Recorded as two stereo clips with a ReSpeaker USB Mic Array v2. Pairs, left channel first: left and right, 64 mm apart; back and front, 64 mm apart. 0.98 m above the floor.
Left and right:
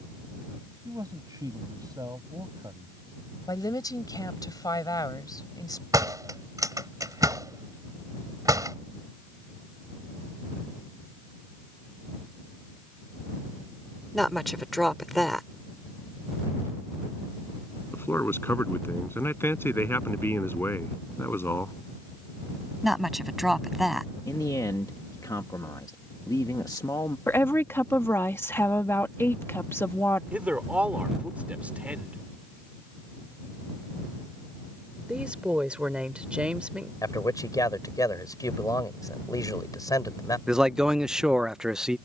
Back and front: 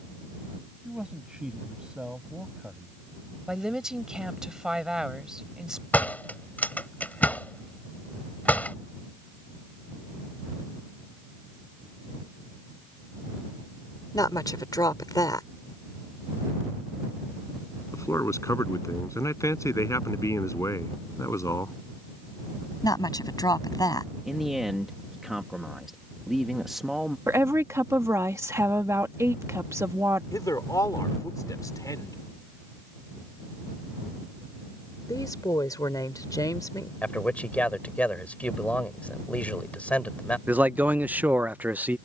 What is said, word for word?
He wasn't cheating himself or Cuddy. By limiting camp to five hours, in not much of a drop at that. The floor was covered with things, and I fancy they happened to be in his way. That was all. Not much of a drop at that. In the end, he compromised, leaving a small... For every cup of rice, have about eight cups of water. Hither all our footsteps tend. These boys were named James Mc... After which he gathered together his few belongings and leisurely descended the mountain. It was like going ashore after a sea...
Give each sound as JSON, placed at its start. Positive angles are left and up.
{"t": 0.8, "sound": "a man speaking", "azimuth_deg": -75}
{"t": 3.5, "sound": "a woman speaking", "azimuth_deg": 80}
{"t": 5.9, "sound": "a door slam", "azimuth_deg": -115}
{"t": 14.1, "sound": "a woman speaking", "azimuth_deg": 180}
{"t": 17.9, "sound": "a man speaking", "azimuth_deg": 145}
{"t": 22.8, "sound": "a woman speaking", "azimuth_deg": -175}
{"t": 24.2, "sound": "a man speaking", "azimuth_deg": 85}
{"t": 27.3, "sound": "a woman speaking", "azimuth_deg": 40}
{"t": 30.3, "sound": "a man speaking", "azimuth_deg": -155}
{"t": 35.1, "sound": "a woman speaking", "azimuth_deg": -160}
{"t": 37.0, "sound": "a man speaking", "azimuth_deg": 115}
{"t": 40.5, "sound": "a man speaking", "azimuth_deg": -20}